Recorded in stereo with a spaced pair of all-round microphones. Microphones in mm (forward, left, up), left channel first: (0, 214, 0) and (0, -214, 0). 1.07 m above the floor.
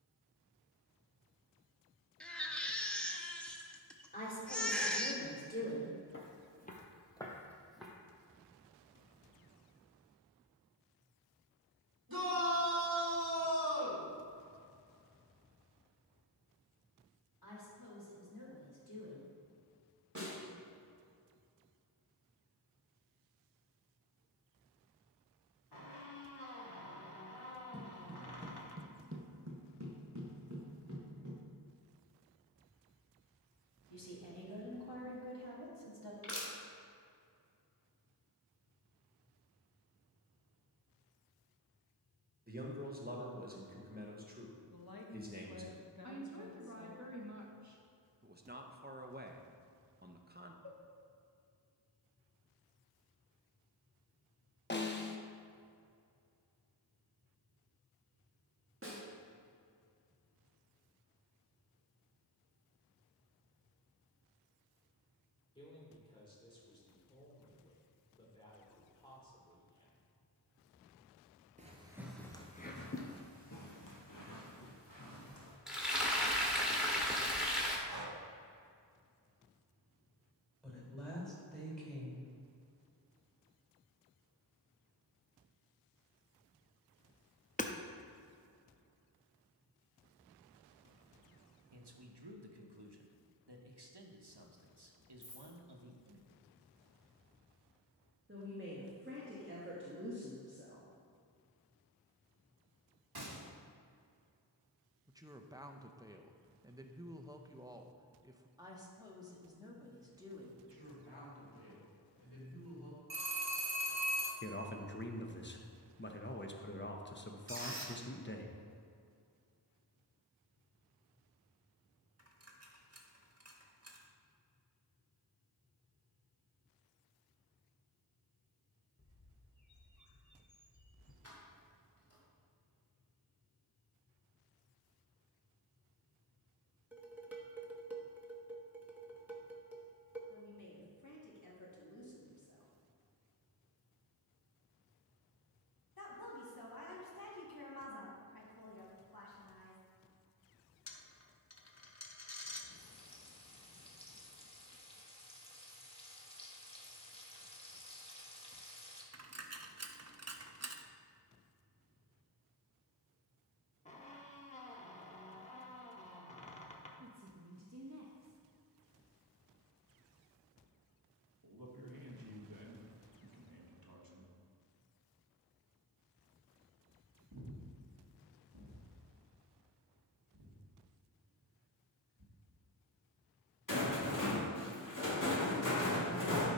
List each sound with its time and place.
2.2 s a baby crying: 5° left (ahead or behind), 0.6 m
4.1 s a woman speaking: 20° left (ahead or behind), 2.5 m
6.1 s footsteps: 30° left (ahead or behind), 1.2 m; by 7.9 s centre (ahead or behind), 1.9 m
12.1 s a shout: 55° right (ahead or behind), 3 m
17.4 s a woman speaking: 60° left (ahead or behind), 3 m
20.1 s a snare drum: 30° right (ahead or behind), 3 m
25.7 s a squeak: 60° left (ahead or behind), 1.6 m
27.7 s footsteps: 25° left (ahead or behind), 1.4 m; by 31.4 s 40° right (ahead or behind), 4.5 m
33.9 s a woman speaking: 75° left (ahead or behind), 2 m
36.2 s crushing: 30° left (ahead or behind), 3 m
42.5 s a man speaking: 20° right (ahead or behind), 1.4 m
44.7 s a woman speaking: 55° left (ahead or behind), 0.9 m
46.0 s a woman speaking: 40° right (ahead or behind), 1.5 m
48.2 s a man speaking: 25° right (ahead or behind), 0.8 m
50.6 s a cowbell: 75° right (ahead or behind), 1.4 m
54.7 s a snare drum: 25° left (ahead or behind), 0.7 m
58.8 s a snare drum: 30° right (ahead or behind), 2 m
65.5 s a man speaking: 10° left (ahead or behind), 2.5 m
71.6 s footsteps: 15° right (ahead or behind), 1.3 m; by 75.6 s 50° left (ahead or behind), 3 m
75.7 s frying: centre (ahead or behind), 1.3 m
77.9 s breathing: 55° right (ahead or behind), 0.8 m
80.6 s a woman speaking: centre (ahead or behind), 3.5 m
87.6 s hammering: 20° left (ahead or behind), 0.6 m
91.7 s a man speaking: 65° right (ahead or behind), 1.1 m
95.2 s a dropped coin: 50° left (ahead or behind), 2.5 m
98.3 s a woman speaking: 25° right (ahead or behind), 1.4 m
103.2 s a gunshot: 60° right (ahead or behind), 1.3 m
105.1 s a woman speaking: 10° right (ahead or behind), 0.6 m
108.6 s a woman speaking: 10° right (ahead or behind), 1.4 m
110.6 s a woman speaking: 70° left (ahead or behind), 3.5 m
113.1 s a phone ringing: 75° right (ahead or behind), 1.6 m
114.4 s a man speaking: 25° left (ahead or behind), 0.8 m
117.5 s a squeak: 55° right (ahead or behind), 1.3 m
122.2 s a dropped coin: 35° right (ahead or behind), 1.0 m
129.0 s a bird: 40° left (ahead or behind), 1.0 m
131.2 s keys jangling: 35° right (ahead or behind), 2.5 m
136.9 s dishes clattering: 5° right (ahead or behind), 0.9 m
140.3 s a woman speaking: 45° left (ahead or behind), 2 m
146.0 s a woman speaking: 55° left (ahead or behind), 1.4 m
150.9 s a dropped coin: 40° left (ahead or behind), 0.8 m
152.7 s frying: 15° left (ahead or behind), 1.2 m
159.1 s a dropped coin: 35° right (ahead or behind), 0.5 m
163.8 s a squeak: 15° left (ahead or behind), 0.9 m
167.0 s a woman speaking: 40° right (ahead or behind), 0.8 m
171.4 s a man speaking: 55° right (ahead or behind), 1.5 m
177.3 s breathing: 60° right (ahead or behind), 1.4 m
183.7 s a rattle: 45° left (ahead or behind), 2 m